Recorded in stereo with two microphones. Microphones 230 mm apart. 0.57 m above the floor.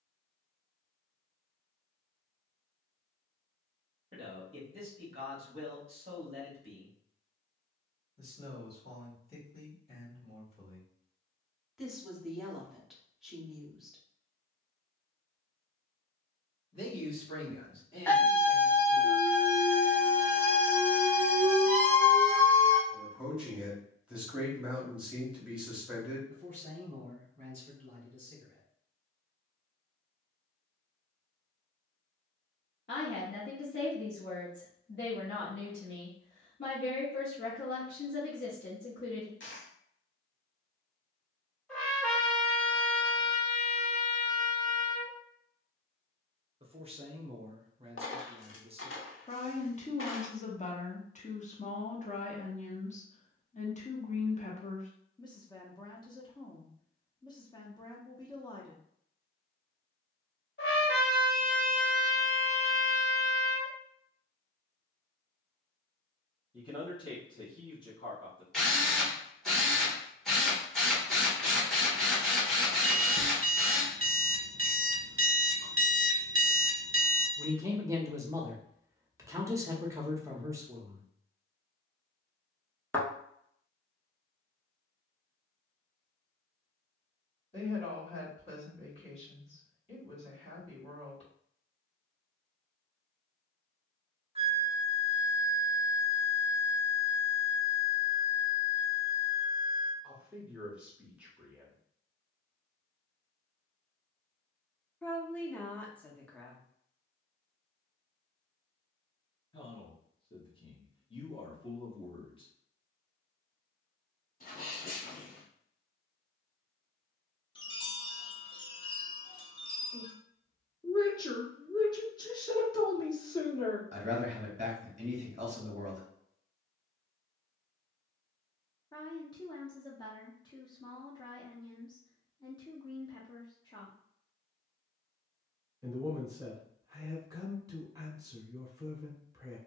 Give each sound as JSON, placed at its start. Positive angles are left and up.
{"t": 4.1, "sound": "a man speaking", "side_deg": -25, "distance_m": 1.2}
{"t": 8.2, "sound": "a man speaking", "side_deg": 30, "distance_m": 1.8}
{"t": 11.8, "sound": "a woman speaking", "side_deg": 0, "distance_m": 0.9}
{"t": 16.7, "sound": "a man speaking", "side_deg": 20, "distance_m": 1.6}
{"t": 18.1, "sound": "a scream", "side_deg": 10, "distance_m": 0.6}
{"t": 22.9, "sound": "a man speaking", "side_deg": -5, "distance_m": 1.2}
{"t": 26.3, "sound": "a man speaking", "side_deg": -30, "distance_m": 1.9}
{"t": 32.9, "sound": "a woman speaking", "side_deg": 50, "distance_m": 0.9}
{"t": 39.4, "sound": "a dropped coin", "side_deg": 55, "distance_m": 0.9}
{"t": 41.7, "sound": "a trumpet", "side_deg": 5, "distance_m": 1.9}
{"t": 46.6, "sound": "a man speaking", "side_deg": -25, "distance_m": 0.7}
{"t": 48.0, "sound": "a dropped coin", "side_deg": 70, "distance_m": 0.8}
{"t": 49.3, "sound": "a woman speaking", "side_deg": 30, "distance_m": 0.8}
{"t": 55.2, "sound": "a woman speaking", "side_deg": 20, "distance_m": 0.6}
{"t": 60.6, "sound": "a trumpet", "side_deg": 50, "distance_m": 1.2}
{"t": 66.5, "sound": "a man speaking", "side_deg": 20, "distance_m": 1.1}
{"t": 68.5, "sound": "a drill", "side_deg": 0, "distance_m": 1.7}
{"t": 72.8, "sound": "an alarm clock", "side_deg": -60, "distance_m": 0.8}
{"t": 77.4, "sound": "a man speaking", "side_deg": -15, "distance_m": 0.6}
{"t": 82.9, "sound": "a thud", "side_deg": 10, "distance_m": 0.9}
{"t": 87.5, "sound": "a woman speaking", "side_deg": 25, "distance_m": 1.8}
{"t": 94.3, "sound": "a flute", "side_deg": -25, "distance_m": 0.5}
{"t": 100.0, "sound": "a man speaking", "side_deg": -5, "distance_m": 0.9}
{"t": 105.0, "sound": "a woman speaking", "side_deg": 5, "distance_m": 0.6}
{"t": 109.5, "sound": "a man speaking", "side_deg": 20, "distance_m": 1.0}
{"t": 114.4, "sound": "a sneeze", "side_deg": 40, "distance_m": 1.4}
{"t": 117.5, "sound": "a chime", "side_deg": 20, "distance_m": 0.7}
{"t": 119.9, "sound": "a woman speaking", "side_deg": 15, "distance_m": 0.9}
{"t": 123.9, "sound": "a man speaking", "side_deg": -30, "distance_m": 0.8}
{"t": 128.9, "sound": "a woman speaking", "side_deg": 20, "distance_m": 0.6}
{"t": 135.8, "sound": "a man speaking", "side_deg": -15, "distance_m": 1.1}